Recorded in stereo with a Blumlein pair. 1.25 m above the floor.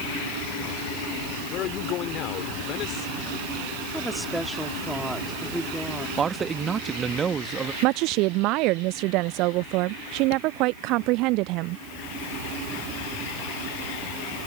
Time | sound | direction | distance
1.5 | a man speaking | 35° left | ?
3.9 | a woman speaking | 5° right | ?
6.2 | a man speaking | 20° right | ?
7.8 | a woman speaking | 40° right | ?